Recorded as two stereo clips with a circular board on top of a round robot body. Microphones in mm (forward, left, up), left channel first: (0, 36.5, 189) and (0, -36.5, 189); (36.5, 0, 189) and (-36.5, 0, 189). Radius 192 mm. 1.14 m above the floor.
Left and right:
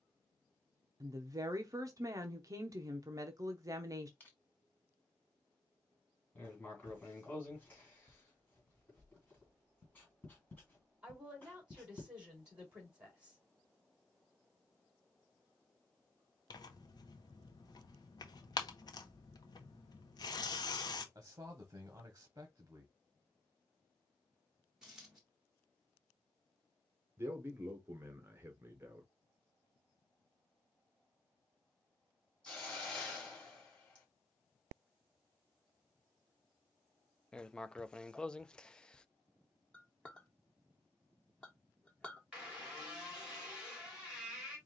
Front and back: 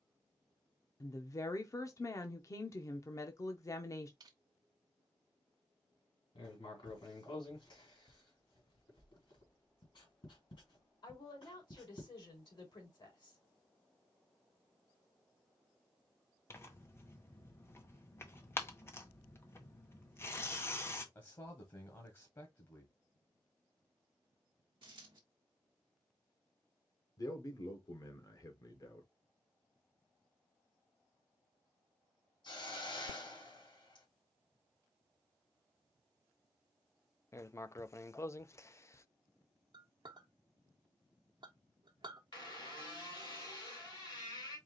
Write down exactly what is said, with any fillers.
And the very first man who came to him for medical examination. There's marker opening and closing. I will announce your decision to the princess. I saw the thing unexpectedly. There'll be local men, I have no doubt. There's marker opening and closing.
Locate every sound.
1.0 s a woman speaking: 45° right, 0.7 m
4.2 s crushing: 155° left, 0.8 m
6.3 s writing: 20° left, 2 m
11.0 s a woman speaking: 15° right, 3 m
16.5 s tearing paper: 60° left, 0.8 m
21.1 s a man speaking: 45° right, 1.4 m
24.8 s a dropped coin: 175° right, 0.6 m
27.2 s a man speaking: 35° right, 1.1 m
32.4 s a hiss: 10° left, 2.5 m
37.3 s writing: 20° left, 0.6 m
39.7 s a clink: 165° left, 0.9 m
42.3 s a squeak: 10° right, 3 m